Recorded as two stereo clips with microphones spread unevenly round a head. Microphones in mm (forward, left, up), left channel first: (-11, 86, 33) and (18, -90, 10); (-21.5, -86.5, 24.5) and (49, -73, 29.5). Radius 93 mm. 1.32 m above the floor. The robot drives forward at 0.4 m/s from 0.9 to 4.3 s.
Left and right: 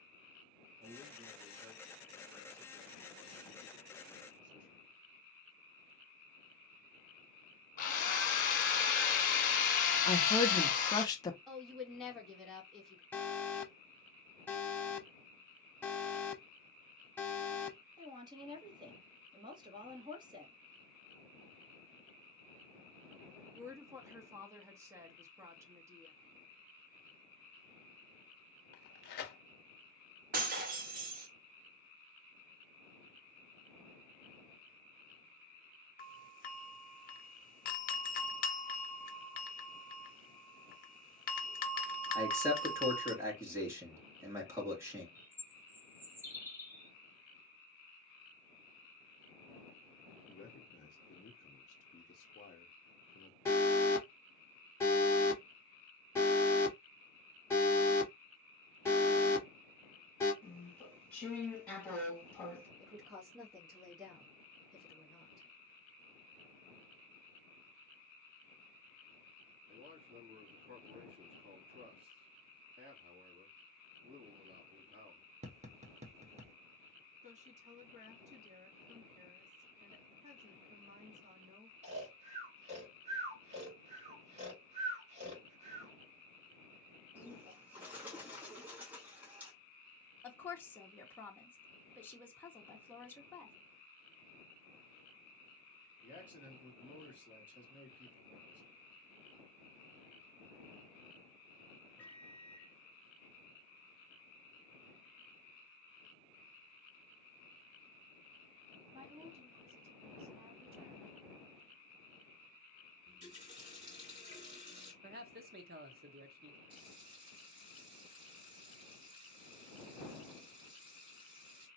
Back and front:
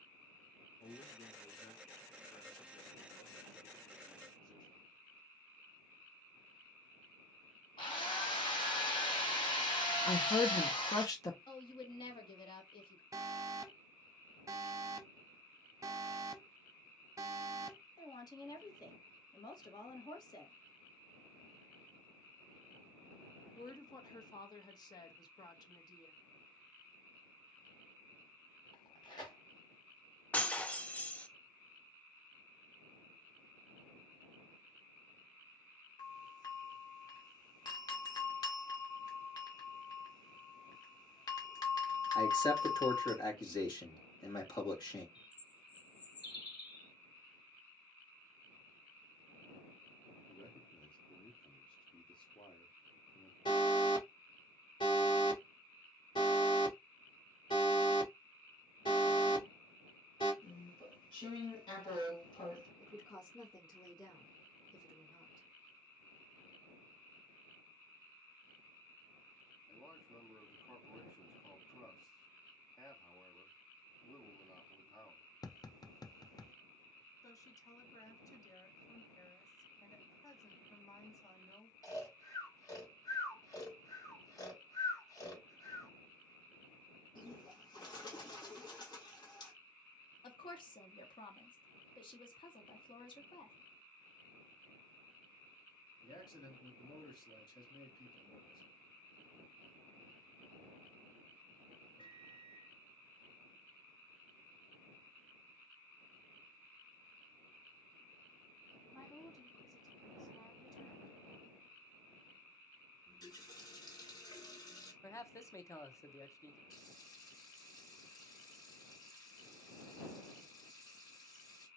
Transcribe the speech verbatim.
Olur yani ben I heard him crush the. Oh, you would never give it up if you. They're wanting in everything, and most of all in Hoyseng. Word of what her father had said was brought to Medea. I accept the torture of accusation and my public shame. He recognized the newcomers to be the squire and chewing apple part. It would cost nothing to lay down, if it were not. A large number of the corporations called trusts have, however, little monopoly power. Though she telegraphed to Derek from Paris, and at present her mind saw no... Of course Sylvia promised, but she was puzzled by Flora's request. The accident with the motor sledge has made people nervous. My old inquisitiveness had returned. Perhaps this may tell us of the Archdeacon.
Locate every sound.
0.8 s a man speaking: 150° right, 1.1 m; by 4.8 s 165° right, 2.5 m
7.8 s a drill: 145° left, 1.2 m
10.1 s a woman speaking: 170° left, 0.6 m
11.5 s a woman speaking: 170° right, 1.6 m
13.1 s an alarm: 15° left, 0.7 m
18.0 s a woman speaking: 150° right, 1.8 m
23.6 s a woman speaking: 155° right, 1.3 m
28.7 s tearing paper: 135° left, 0.7 m
30.3 s breaking glass: 105° right, 0.7 m
36.0 s a doorbell: 145° left, 0.7 m
42.1 s a man speaking: 155° right, 2 m
45.1 s a bird: 160° right, 1.3 m
50.3 s a man speaking: 150° left, 0.6 m
53.5 s an alarm: 175° left, 2.5 m
60.4 s chewing: straight behind, 2.5 m
62.8 s a woman speaking: 165° right, 2 m
69.7 s a man speaking: 145° right, 2 m
75.4 s tapping: 135° right, 0.6 m
77.2 s a woman speaking: 135° right, 1.8 m
81.8 s snoring: 140° right, 2.5 m
87.2 s a bird: 160° right, 1.8 m
90.2 s a woman speaking: straight behind, 1.0 m
96.0 s a man speaking: 160° right, 2.5 m
102.0 s a microwave: straight behind, 0.8 m
108.9 s a woman speaking: 145° right, 3 m
113.1 s a running tap: 145° right, 3 m
115.0 s a man speaking: 120° right, 1.0 m
116.7 s frying: 145° right, 3 m